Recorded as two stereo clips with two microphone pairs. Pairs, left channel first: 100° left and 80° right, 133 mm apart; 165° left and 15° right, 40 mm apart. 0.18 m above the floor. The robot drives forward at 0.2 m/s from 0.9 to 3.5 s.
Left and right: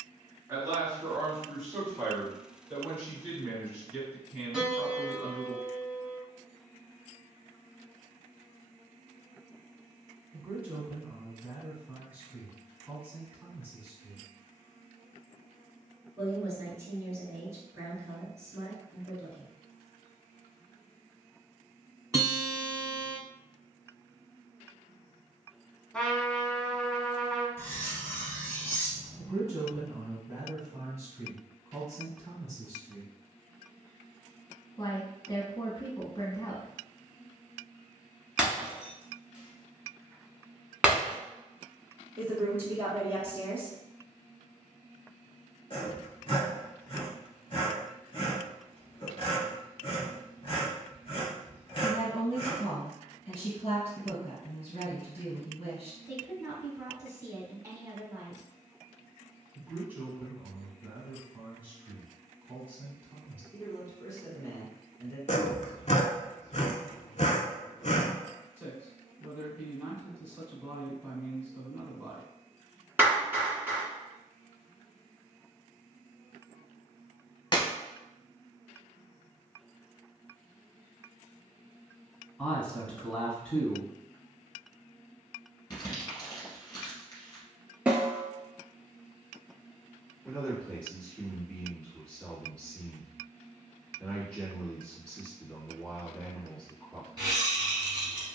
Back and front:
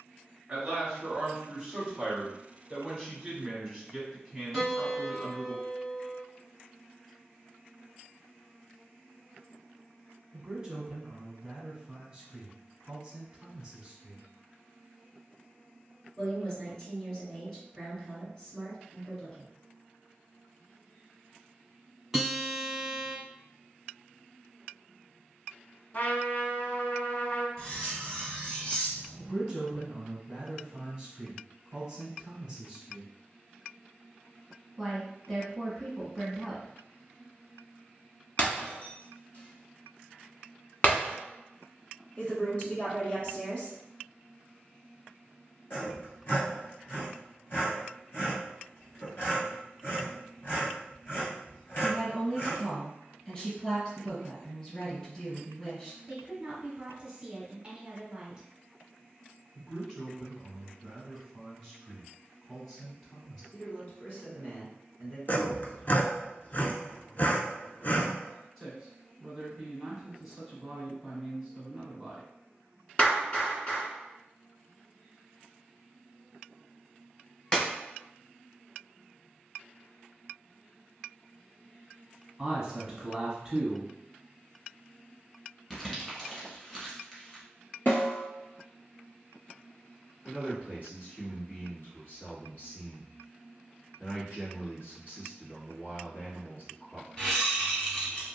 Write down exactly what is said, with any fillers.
At last her arms grew so tired that when she did manage to get the can properly under the... The bridge opened on a rather fine street called Saint Thomas's Street. William was nineteen years of age, brown color, smart, and good looking. The bridge opened on a rather fine street called Saint Thomas's Street. Why, they're poor people burned out. Is the broom to be got ready upstairs? He had only to call, and she clapped the book up and was ready to do what he wished. They could not be brought to see it in any other light. The bridge opened on a rather fine street called Saint Thomas. Peter looked first at the man, and then... Six. Whether it be united to such a body by means of another body. I started to laugh too. In other places, human beings were seldom seen, and I generally subsisted on the wild animals that cropped up.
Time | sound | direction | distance
0.5 | a man speaking | 50° right | 1.1 m
4.5 | a piano | 155° right | 1.4 m
10.3 | a man speaking | 25° right | 1.0 m
16.2 | a woman speaking | 140° right | 1.8 m
22.1 | a guitar | 95° right | 1.0 m
25.9 | a trumpet | straight behind | 0.5 m
27.6 | cutlery clinking | 150° left | 0.8 m
29.2 | a man speaking | 70° right | 1.5 m
34.8 | a woman speaking | 100° left | 1.2 m
38.4 | breaking glass | 160° right | 1.0 m
42.2 | a woman speaking | 150° right | 1.7 m
45.7 | sawing | 140° left | 1.8 m
51.8 | a woman speaking | 105° left | 2.0 m
56.1 | a woman speaking | 60° right | 1.0 m
59.5 | a man speaking | 135° right | 1.0 m
63.5 | a man speaking | 160° left | 1.7 m
65.3 | sawing | 125° left | 0.5 m
68.6 | a man speaking | 120° right | 1.2 m
73.0 | a clap | 155° right | 1.5 m
77.5 | a clap | 110° left | 1.0 m
82.4 | a man speaking | 40° left | 1.0 m
85.7 | crumpling | 90° left | 1.3 m
87.8 | a snare drum | 160° right | 1.3 m
90.2 | a man speaking | straight behind | 1.8 m
97.2 | a whoosh | 130° right | 1.4 m